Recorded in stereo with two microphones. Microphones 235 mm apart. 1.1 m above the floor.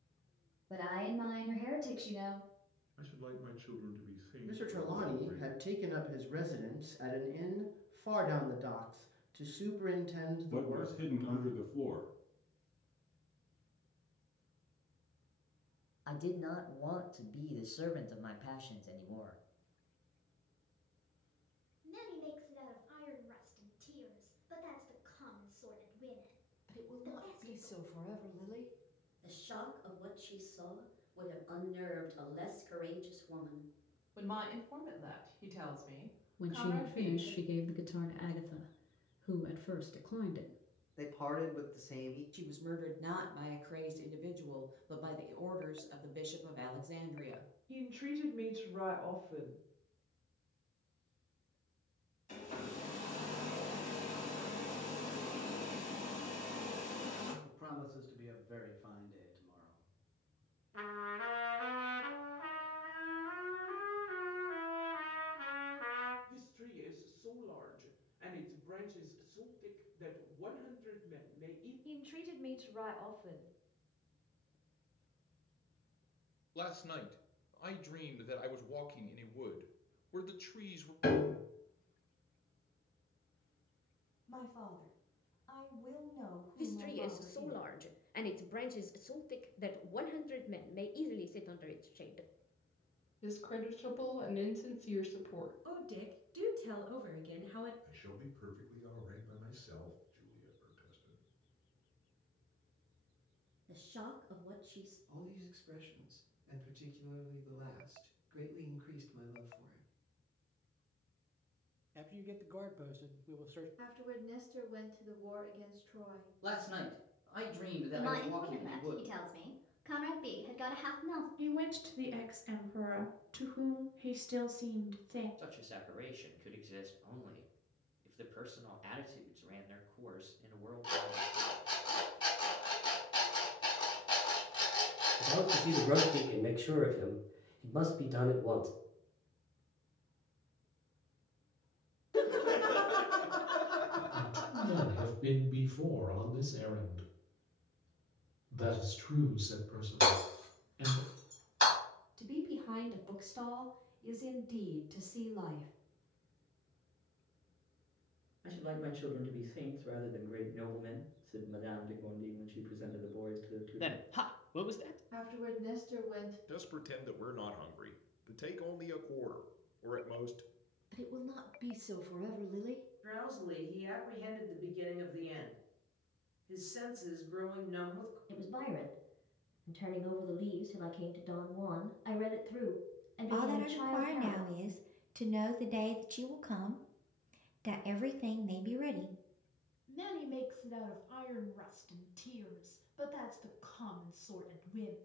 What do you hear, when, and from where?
0.7 s a woman speaking: 15° right (ahead or behind), 1.1 m
3.0 s a man speaking: 65° right (ahead or behind), 1.0 m
4.5 s a man speaking: 50° right (ahead or behind), 0.9 m
10.5 s a man speaking: 25° left (ahead or behind), 1.0 m
16.1 s a man speaking: 70° left (ahead or behind), 0.7 m
21.8 s a woman speaking: 60° right (ahead or behind), 1.9 m
26.7 s a woman speaking: 10° left (ahead or behind), 1.1 m
29.2 s a woman speaking: 65° right (ahead or behind), 3 m
34.2 s a woman speaking: 10° right (ahead or behind), 1.5 m
36.4 s a woman speaking: 60° left (ahead or behind), 0.5 m
41.0 s a man speaking: 10° left (ahead or behind), 1.1 m
42.3 s a woman speaking: 50° right (ahead or behind), 0.9 m
47.7 s a woman speaking: 50° right (ahead or behind), 1.9 m
52.3 s a hair dryer: 30° left (ahead or behind), 1.3 m
57.4 s a man speaking: 15° right (ahead or behind), 1.1 m
60.7 s a trumpet: 70° right (ahead or behind), 0.9 m
66.3 s a woman speaking: 65° right (ahead or behind), 3 m
71.8 s a woman speaking: 5° right (ahead or behind), 1.0 m
76.5 s a man speaking: 45° left (ahead or behind), 0.5 m
81.0 s a piano: 45° left (ahead or behind), 0.9 m
84.3 s a woman speaking: 15° left (ahead or behind), 1.2 m
86.6 s a woman speaking: 40° left (ahead or behind), 0.6 m
93.2 s a woman speaking: 30° left (ahead or behind), 1.1 m
95.7 s a woman speaking: 70° right (ahead or behind), 1.2 m
97.8 s a man speaking: 85° right, 3 m
103.7 s a woman speaking: 50° right (ahead or behind), 0.7 m
105.1 s a man speaking: 80° right, 2.5 m
112.0 s a man speaking: 10° right (ahead or behind), 0.6 m
113.8 s a woman speaking: 75° right (ahead or behind), 1.3 m
116.4 s a man speaking: 70° right (ahead or behind), 1.4 m
117.9 s a woman speaking: 5° right (ahead or behind), 1.4 m
121.4 s a woman speaking: 50° right (ahead or behind), 0.9 m
125.4 s a man speaking: 30° right (ahead or behind), 1.1 m
130.8 s an alarm clock: 20° left (ahead or behind), 1.6 m
135.2 s a man speaking: 15° right (ahead or behind), 1.0 m
142.1 s laughter: 20° left (ahead or behind), 0.6 m
144.1 s a man speaking: 50° right (ahead or behind), 2.5 m
150.0 s hammering: 55° right (ahead or behind), 2.5 m
152.2 s a woman speaking: 20° right (ahead or behind), 1.7 m
158.4 s a man speaking: 65° right (ahead or behind), 2.5 m
163.8 s a man speaking: 30° left (ahead or behind), 0.5 m
165.1 s a woman speaking: 75° right (ahead or behind), 1.6 m
166.5 s a man speaking: 65° left (ahead or behind), 0.6 m
170.9 s a woman speaking: 45° right (ahead or behind), 0.9 m
173.0 s a woman speaking: 65° right (ahead or behind), 2 m
178.3 s a woman speaking: 35° left (ahead or behind), 1.2 m
183.3 s a woman speaking: 35° right (ahead or behind), 0.6 m
189.9 s a woman speaking: 30° left (ahead or behind), 1.2 m